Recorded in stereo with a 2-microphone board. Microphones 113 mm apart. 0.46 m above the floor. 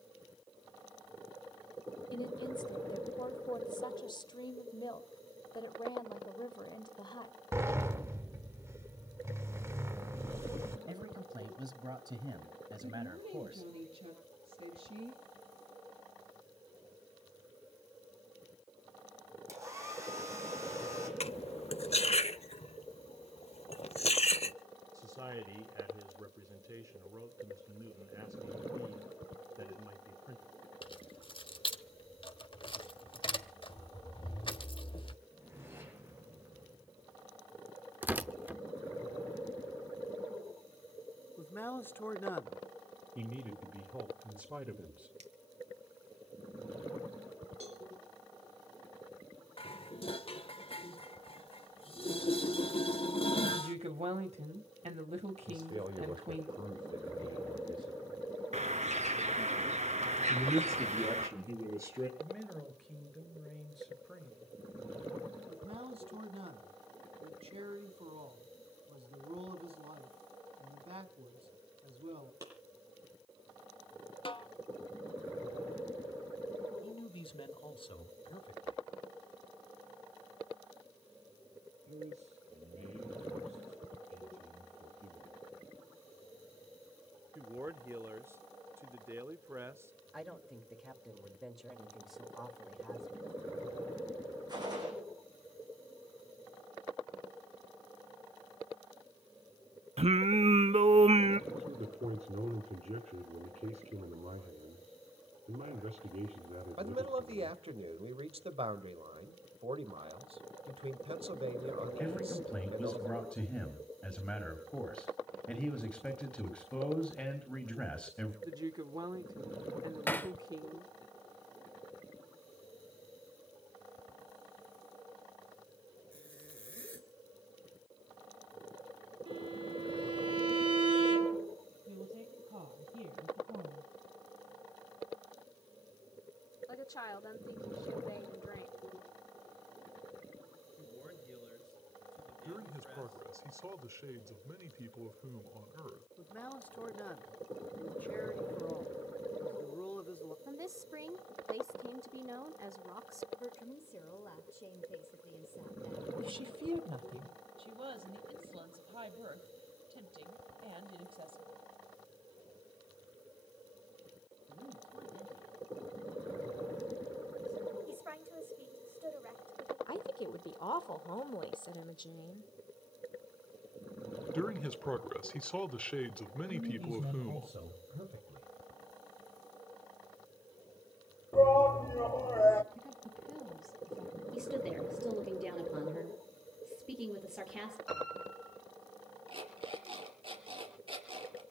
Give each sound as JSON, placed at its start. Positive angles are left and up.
{"t": 2.1, "sound": "a woman speaking", "side_deg": 40, "distance_m": 1.6}
{"t": 7.5, "sound": "a sliding door", "side_deg": -25, "distance_m": 0.7}
{"t": 10.9, "sound": "a man speaking", "side_deg": -35, "distance_m": 2.0}
{"t": 12.8, "sound": "a woman speaking", "side_deg": -55, "distance_m": 9.0}
{"t": 19.5, "sound": "a hair dryer", "side_deg": -25, "distance_m": 4.0}
{"t": 21.2, "sound": "cutlery clinking", "side_deg": 65, "distance_m": 0.7}
{"t": 24.9, "sound": "a man speaking", "side_deg": -30, "distance_m": 1.5}
{"t": 30.8, "sound": "keys jangling", "side_deg": 50, "distance_m": 1.5}
{"t": 35.2, "sound": "a whoosh", "side_deg": -20, "distance_m": 9.0}
{"t": 38.0, "sound": "tearing paper", "side_deg": -15, "distance_m": 0.9}
{"t": 41.4, "sound": "a man speaking", "side_deg": 15, "distance_m": 0.8}
{"t": 43.1, "sound": "a man speaking", "side_deg": -20, "distance_m": 2.0}
{"t": 45.2, "sound": "a finger snap", "side_deg": -80, "distance_m": 3.5}
{"t": 47.6, "sound": "a cowbell", "side_deg": -70, "distance_m": 5.0}
{"t": 49.6, "sound": "dishes clattering", "side_deg": 55, "distance_m": 0.9}
{"t": 53.5, "sound": "a woman speaking", "side_deg": -70, "distance_m": 2.0}
{"t": 55.5, "sound": "a man speaking", "side_deg": -45, "distance_m": 2.0}
{"t": 58.5, "sound": "a bird", "side_deg": -90, "distance_m": 2.5}
{"t": 60.3, "sound": "a man speaking", "side_deg": -25, "distance_m": 7.0}
{"t": 62.2, "sound": "a man speaking", "side_deg": 0, "distance_m": 7.0}
{"t": 65.5, "sound": "a man speaking", "side_deg": -60, "distance_m": 4.0}
{"t": 72.4, "sound": "a clap", "side_deg": -30, "distance_m": 9.5}
{"t": 74.2, "sound": "a snare drum", "side_deg": 50, "distance_m": 0.8}
{"t": 76.8, "sound": "a man speaking", "side_deg": 50, "distance_m": 1.3}
{"t": 81.9, "sound": "a man speaking", "side_deg": -85, "distance_m": 6.5}
{"t": 87.3, "sound": "a man speaking", "side_deg": -20, "distance_m": 0.9}
{"t": 90.1, "sound": "a woman speaking", "side_deg": -5, "distance_m": 1.9}
{"t": 94.5, "sound": "a gunshot", "side_deg": -35, "distance_m": 8.0}
{"t": 100.0, "sound": "singing", "side_deg": -65, "distance_m": 0.6}
{"t": 101.5, "sound": "a man speaking", "side_deg": -75, "distance_m": 5.0}
{"t": 106.8, "sound": "a man speaking", "side_deg": -60, "distance_m": 1.9}
{"t": 112.0, "sound": "a man speaking", "side_deg": 10, "distance_m": 3.5}
{"t": 118.4, "sound": "a woman speaking", "side_deg": -35, "distance_m": 0.9}
{"t": 120.1, "sound": "hammering", "side_deg": 15, "distance_m": 0.8}
{"t": 126.1, "sound": "a zipper", "side_deg": 10, "distance_m": 3.5}
{"t": 129.3, "sound": "a violin", "side_deg": -45, "distance_m": 4.5}
{"t": 131.9, "sound": "a woman speaking", "side_deg": -70, "distance_m": 3.5}
{"t": 136.7, "sound": "a woman speaking", "side_deg": 30, "distance_m": 1.1}
{"t": 140.8, "sound": "a man speaking", "side_deg": 5, "distance_m": 6.5}
{"t": 142.4, "sound": "a man speaking", "side_deg": -25, "distance_m": 1.3}
{"t": 146.2, "sound": "a man speaking", "side_deg": 15, "distance_m": 1.1}
{"t": 150.4, "sound": "a woman speaking", "side_deg": -30, "distance_m": 0.8}
{"t": 153.4, "sound": "a woman speaking", "side_deg": 25, "distance_m": 1.7}
{"t": 156.2, "sound": "a woman speaking", "side_deg": -50, "distance_m": 2.0}
{"t": 157.6, "sound": "a woman speaking", "side_deg": -50, "distance_m": 2.5}
{"t": 164.5, "sound": "a man speaking", "side_deg": -35, "distance_m": 5.0}
{"t": 167.9, "sound": "a woman speaking", "side_deg": -20, "distance_m": 1.8}
{"t": 169.9, "sound": "a woman speaking", "side_deg": 40, "distance_m": 1.1}
{"t": 174.3, "sound": "a man speaking", "side_deg": 10, "distance_m": 1.0}
{"t": 176.5, "sound": "a man speaking", "side_deg": -60, "distance_m": 2.5}
{"t": 181.3, "sound": "a shout", "side_deg": 30, "distance_m": 2.0}
{"t": 182.7, "sound": "a woman speaking", "side_deg": 0, "distance_m": 3.0}
{"t": 184.3, "sound": "a woman speaking", "side_deg": -5, "distance_m": 9.0}
{"t": 187.9, "sound": "a piano", "side_deg": 0, "distance_m": 10.0}
{"t": 189.3, "sound": "an alarm clock", "side_deg": -50, "distance_m": 4.0}